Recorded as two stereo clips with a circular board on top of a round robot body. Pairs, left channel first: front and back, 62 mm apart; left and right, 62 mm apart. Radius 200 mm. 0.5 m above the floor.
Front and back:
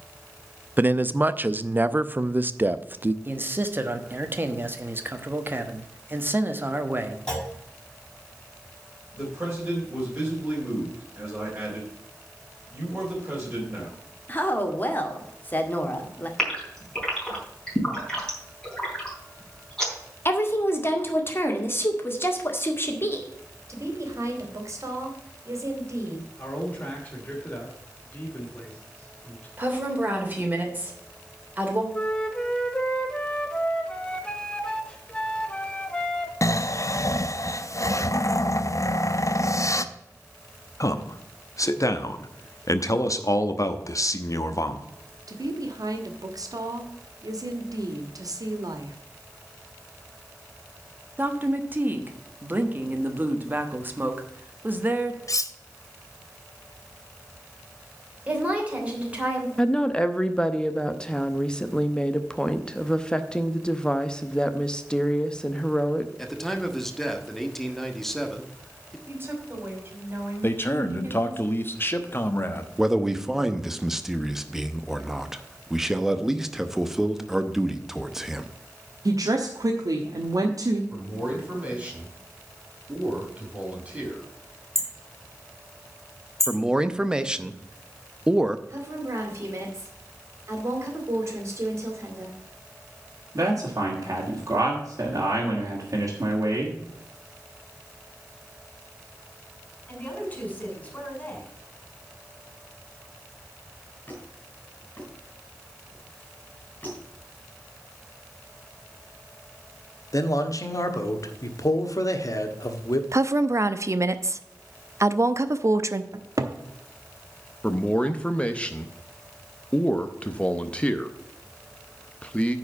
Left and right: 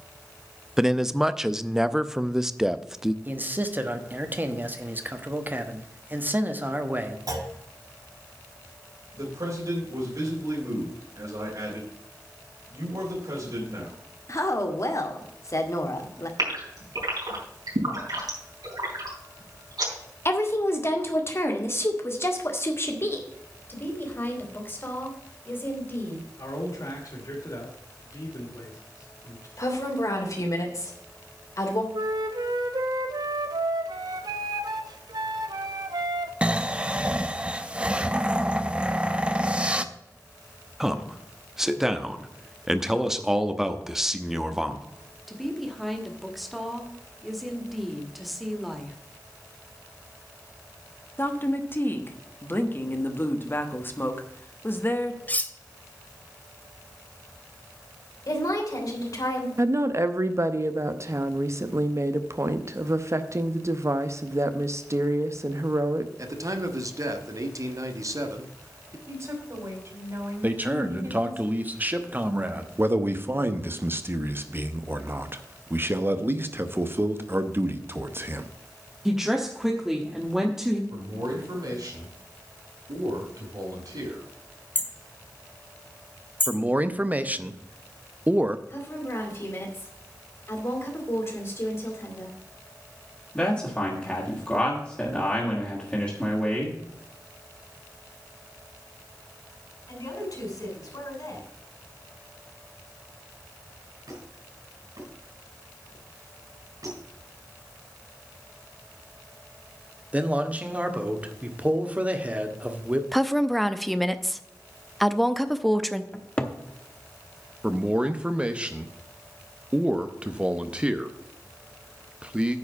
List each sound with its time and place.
0.8 s a man speaking: 165° right, 0.8 m
3.2 s a man speaking: 140° right, 1.5 m
7.3 s a clunk: 80° right, 5 m
9.1 s a man speaking: 105° right, 3.5 m
14.3 s a woman speaking: 60° left, 2.0 m
16.4 s a gasp: 80° right, 4.5 m
20.2 s a woman speaking: 50° left, 2 m
23.7 s a woman speaking: 145° left, 3 m
26.4 s a man speaking: 65° left, 3 m
29.6 s a woman speaking: 120° left, 3 m
31.9 s a flute: 75° right, 0.7 m
36.4 s snoring: 20° right, 0.8 m
40.8 s a man speaking: 5° right, 1.0 m
45.3 s a woman speaking: straight behind, 2 m
51.2 s a woman speaking: 135° left, 1.6 m
55.3 s cutlery clinking: 30° left, 0.8 m
58.3 s a woman speaking: 115° left, 3 m
59.6 s a woman speaking: 70° right, 1.0 m
66.2 s a man speaking: 85° right, 1.6 m
69.1 s a woman speaking: 125° right, 3.5 m
70.4 s a man speaking: 35° right, 1.3 m
72.8 s a man speaking: 100° right, 1.2 m
79.0 s a woman speaking: 170° right, 1.3 m
80.9 s a man speaking: 110° right, 5 m
84.8 s hammering: 30° left, 1.9 m
86.5 s a man speaking: 120° right, 0.8 m
88.7 s a woman speaking: 135° left, 3 m
93.3 s a man speaking: 160° left, 2.5 m
99.9 s a woman speaking: 65° left, 4.5 m
104.1 s a squeak: 60° right, 5.5 m
110.1 s a man speaking: 20° right, 1.5 m
113.1 s a woman speaking: straight behind, 1.0 m
116.1 s a cupboard door: 160° left, 1.1 m
117.6 s a man speaking: 40° right, 1.0 m